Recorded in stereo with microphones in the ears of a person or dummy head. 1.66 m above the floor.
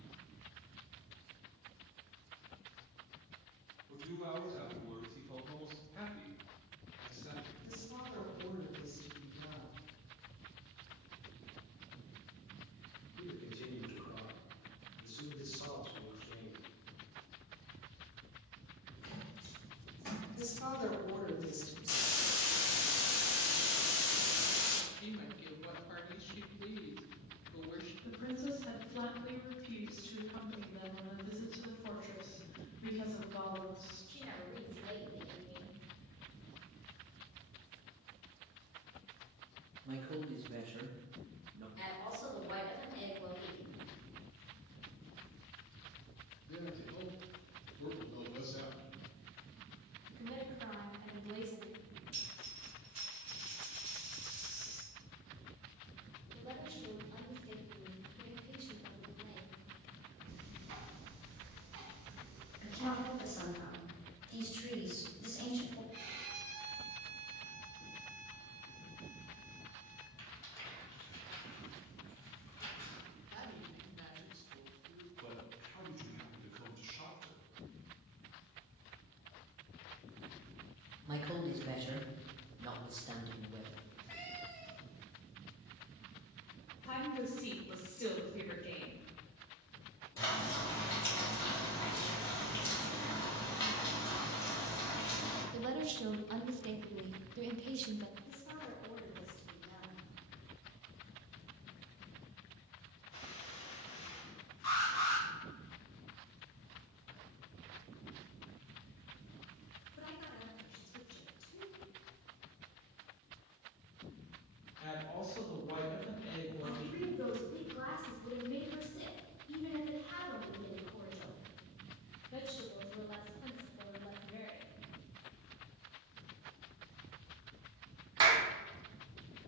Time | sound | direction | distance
3.9 | a man speaking | 60° right (ahead or behind) | 1.4 m
7.6 | a woman speaking | 70° left (ahead or behind) | 1.9 m
13.2 | a man speaking | 75° left (ahead or behind) | 1.6 m
19.0 | footsteps | 35° left (ahead or behind) | 2.0 m
20.4 | a woman speaking | 90° left | 1.0 m
21.9 | a hiss | 65° left (ahead or behind) | 0.6 m
24.9 | a woman speaking | 60° left (ahead or behind) | 0.9 m
28.0 | a woman speaking | 50° left (ahead or behind) | 1.1 m
34.1 | a woman speaking | centre (ahead or behind) | 0.7 m
39.8 | a man speaking | 40° right (ahead or behind) | 0.6 m
41.8 | a woman speaking | 80° left | 1.6 m
46.5 | a man speaking | 70° left (ahead or behind) | 1.1 m
50.1 | a woman speaking | 60° right (ahead or behind) | 1.4 m
52.1 | a dropped coin | 25° right (ahead or behind) | 1.0 m
56.3 | a woman speaking | 30° right (ahead or behind) | 1.6 m
60.3 | ticking | 65° right (ahead or behind) | 1.1 m
62.6 | a woman speaking | 40° left (ahead or behind) | 1.8 m
65.9 | a violin | 55° right (ahead or behind) | 0.7 m
70.2 | a rattle | 20° left (ahead or behind) | 1.8 m
73.3 | a woman speaking | 65° right (ahead or behind) | 0.7 m
75.2 | a man speaking | 75° right (ahead or behind) | 1.5 m
81.1 | a man speaking | 20° right (ahead or behind) | 0.9 m
83.8 | a cat meowing | 10° left (ahead or behind) | 1.1 m
86.8 | a woman speaking | 40° left (ahead or behind) | 1.4 m
90.2 | frying | 20° left (ahead or behind) | 1.7 m
95.5 | a woman speaking | 70° right (ahead or behind) | 0.5 m
98.2 | a woman speaking | 60° left (ahead or behind) | 0.8 m
103.1 | a gunshot | 30° left (ahead or behind) | 0.5 m
104.6 | an alarm | 25° left (ahead or behind) | 1.7 m
110.0 | a woman speaking | 85° left | 0.5 m
114.8 | a woman speaking | 40° left (ahead or behind) | 0.8 m
116.6 | a woman speaking | 75° left (ahead or behind) | 1.0 m
122.3 | a woman speaking | 35° left (ahead or behind) | 0.5 m
128.2 | a clap | 25° right (ahead or behind) | 0.6 m